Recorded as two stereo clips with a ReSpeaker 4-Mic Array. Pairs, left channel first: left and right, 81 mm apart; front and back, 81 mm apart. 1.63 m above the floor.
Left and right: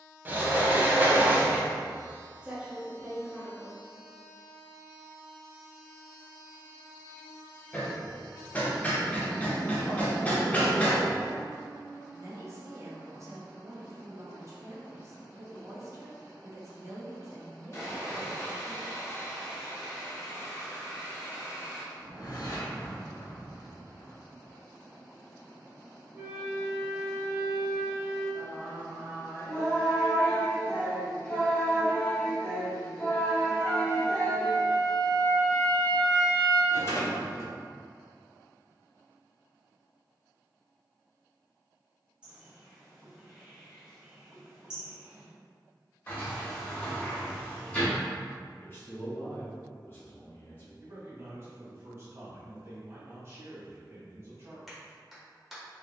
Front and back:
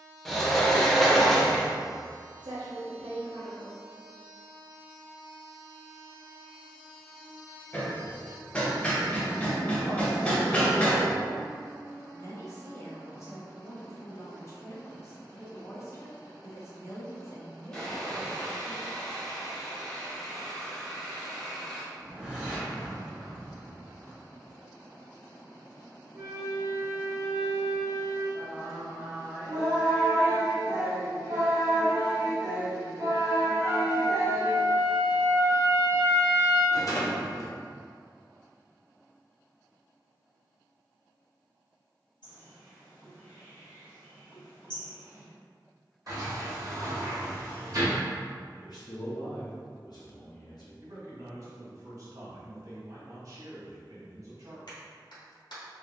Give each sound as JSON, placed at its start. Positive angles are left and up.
{"t": 0.2, "sound": "a sliding door", "azimuth_deg": -90, "distance_m": 0.6}
{"t": 2.4, "sound": "a woman speaking", "azimuth_deg": -165, "distance_m": 0.8}
{"t": 7.7, "sound": "hammering", "azimuth_deg": 50, "distance_m": 0.7}
{"t": 12.1, "sound": "a woman speaking", "azimuth_deg": -45, "distance_m": 1.0}
{"t": 17.7, "sound": "sawing", "azimuth_deg": 75, "distance_m": 1.1}
{"t": 21.9, "sound": "a whoosh", "azimuth_deg": 100, "distance_m": 0.9}
{"t": 26.1, "sound": "a flute", "azimuth_deg": -130, "distance_m": 0.7}
{"t": 28.4, "sound": "singing", "azimuth_deg": 165, "distance_m": 1.9}
{"t": 33.6, "sound": "a trumpet", "azimuth_deg": -160, "distance_m": 1.4}
{"t": 36.7, "sound": "a rattle", "azimuth_deg": 40, "distance_m": 0.8}
{"t": 42.2, "sound": "a bird", "azimuth_deg": -15, "distance_m": 1.3}
{"t": 46.1, "sound": "a sliding door", "azimuth_deg": 155, "distance_m": 1.7}
{"t": 48.6, "sound": "a man speaking", "azimuth_deg": 30, "distance_m": 0.6}
{"t": 50.8, "sound": "a man speaking", "azimuth_deg": -140, "distance_m": 1.3}
{"t": 54.7, "sound": "a clap", "azimuth_deg": -5, "distance_m": 1.1}